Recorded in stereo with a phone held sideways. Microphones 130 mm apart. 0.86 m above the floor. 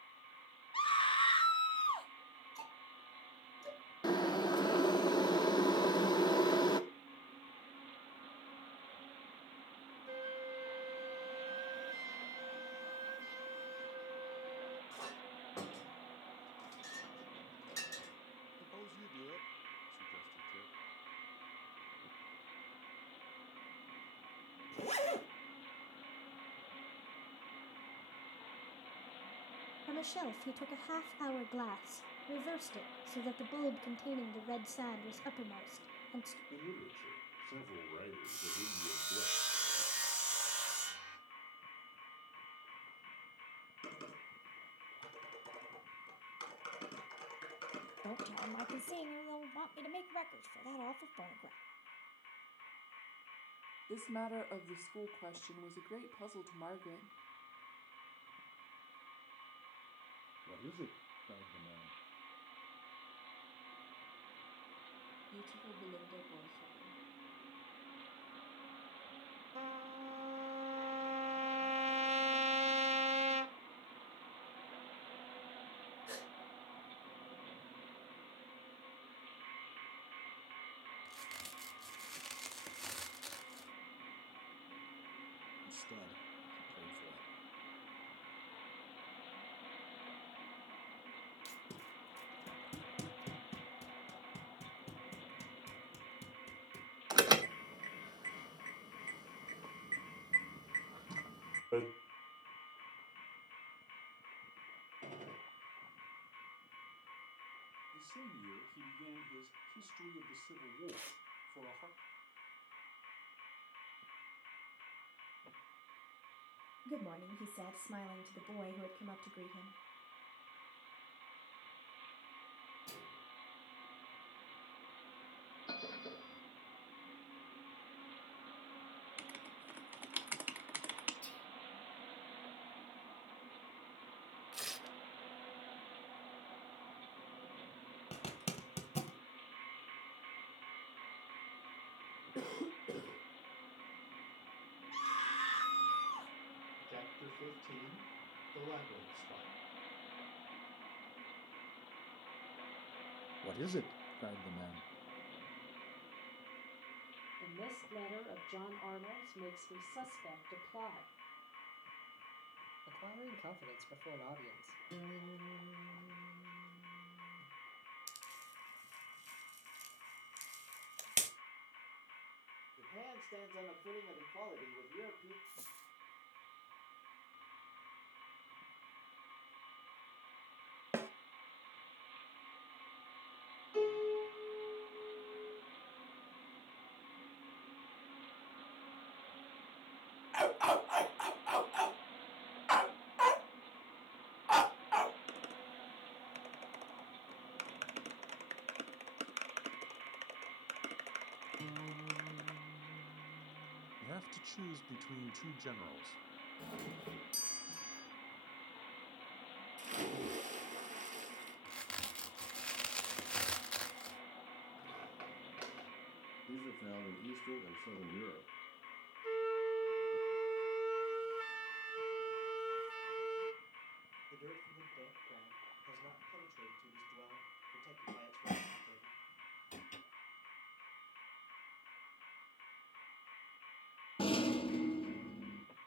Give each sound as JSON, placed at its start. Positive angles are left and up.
{"t": 0.7, "sound": "a scream", "side_deg": 45, "distance_m": 0.6}
{"t": 2.5, "sound": "ticking", "side_deg": 25, "distance_m": 7.0}
{"t": 4.0, "sound": "boiling", "side_deg": 35, "distance_m": 0.9}
{"t": 10.1, "sound": "a flute", "side_deg": -25, "distance_m": 3.0}
{"t": 14.9, "sound": "a clink", "side_deg": 25, "distance_m": 3.0}
{"t": 18.6, "sound": "a man speaking", "side_deg": 20, "distance_m": 1.1}
{"t": 24.7, "sound": "a zipper", "side_deg": 55, "distance_m": 1.2}
{"t": 29.9, "sound": "a woman speaking", "side_deg": 25, "distance_m": 0.9}
{"t": 36.5, "sound": "a man speaking", "side_deg": 60, "distance_m": 2.0}
{"t": 38.2, "sound": "sawing", "side_deg": -10, "distance_m": 2.5}
{"t": 43.8, "sound": "typing on a keyboard", "side_deg": 40, "distance_m": 4.0}
{"t": 48.0, "sound": "a woman speaking", "side_deg": 55, "distance_m": 0.7}
{"t": 53.9, "sound": "a woman speaking", "side_deg": 15, "distance_m": 1.4}
{"t": 60.5, "sound": "a man speaking", "side_deg": -15, "distance_m": 1.1}
{"t": 65.3, "sound": "a woman speaking", "side_deg": -5, "distance_m": 1.8}
{"t": 69.5, "sound": "a trumpet", "side_deg": -55, "distance_m": 1.0}
{"t": 76.1, "sound": "a gasp", "side_deg": -15, "distance_m": 4.5}
{"t": 81.0, "sound": "a crack", "side_deg": 0, "distance_m": 1.2}
{"t": 85.7, "sound": "a man speaking", "side_deg": -45, "distance_m": 0.8}
{"t": 91.5, "sound": "tape being pulled", "side_deg": 55, "distance_m": 1.6}
{"t": 97.1, "sound": "an alarm", "side_deg": -30, "distance_m": 1.1}
{"t": 101.7, "sound": "hammering", "side_deg": -20, "distance_m": 3.0}
{"t": 105.0, "sound": "a gunshot", "side_deg": -75, "distance_m": 1.5}
{"t": 107.9, "sound": "a man speaking", "side_deg": -40, "distance_m": 2.0}
{"t": 110.9, "sound": "tape being pulled", "side_deg": -15, "distance_m": 1.9}
{"t": 116.8, "sound": "a woman speaking", "side_deg": -10, "distance_m": 1.4}
{"t": 122.9, "sound": "a microwave", "side_deg": -30, "distance_m": 4.0}
{"t": 125.7, "sound": "a bell", "side_deg": 30, "distance_m": 0.8}
{"t": 129.2, "sound": "writing", "side_deg": -15, "distance_m": 0.7}
{"t": 131.2, "sound": "whispering", "side_deg": 10, "distance_m": 1.1}
{"t": 134.5, "sound": "tearing paper", "side_deg": -5, "distance_m": 0.7}
{"t": 138.1, "sound": "a zipper", "side_deg": 55, "distance_m": 1.4}
{"t": 142.3, "sound": "a cough", "side_deg": 30, "distance_m": 1.4}
{"t": 144.9, "sound": "a scream", "side_deg": 50, "distance_m": 2.5}
{"t": 146.9, "sound": "a man speaking", "side_deg": -75, "distance_m": 3.0}
{"t": 153.4, "sound": "a man speaking", "side_deg": 30, "distance_m": 0.7}
{"t": 157.4, "sound": "a woman speaking", "side_deg": 0, "distance_m": 2.0}
{"t": 162.9, "sound": "a man speaking", "side_deg": -55, "distance_m": 1.7}
{"t": 164.9, "sound": "a guitar", "side_deg": 5, "distance_m": 5.0}
{"t": 168.1, "sound": "a pop", "side_deg": -70, "distance_m": 1.4}
{"t": 172.8, "sound": "a man speaking", "side_deg": -25, "distance_m": 2.5}
{"t": 175.4, "sound": "a dropped coin", "side_deg": -55, "distance_m": 1.6}
{"t": 180.9, "sound": "a snare drum", "side_deg": -20, "distance_m": 0.6}
{"t": 183.7, "sound": "a piano", "side_deg": 10, "distance_m": 5.0}
{"t": 190.3, "sound": "a dog barking", "side_deg": -5, "distance_m": 2.5}
{"t": 195.3, "sound": "typing on a keyboard", "side_deg": -60, "distance_m": 0.6}
{"t": 201.6, "sound": "a guitar", "side_deg": -60, "distance_m": 1.6}
{"t": 204.0, "sound": "a man speaking", "side_deg": -30, "distance_m": 0.5}
{"t": 206.6, "sound": "a doorbell", "side_deg": -40, "distance_m": 1.5}
{"t": 209.8, "sound": "a splash", "side_deg": -75, "distance_m": 1.2}
{"t": 211.7, "sound": "a crack", "side_deg": 10, "distance_m": 0.9}
{"t": 214.8, "sound": "a squeak", "side_deg": -15, "distance_m": 6.0}
{"t": 216.5, "sound": "a man speaking", "side_deg": 20, "distance_m": 1.6}
{"t": 219.2, "sound": "a flute", "side_deg": -5, "distance_m": 1.3}
{"t": 224.3, "sound": "a man speaking", "side_deg": -60, "distance_m": 3.0}
{"t": 228.1, "sound": "a cupboard door", "side_deg": 75, "distance_m": 0.6}
{"t": 234.2, "sound": "a rattle", "side_deg": 45, "distance_m": 0.5}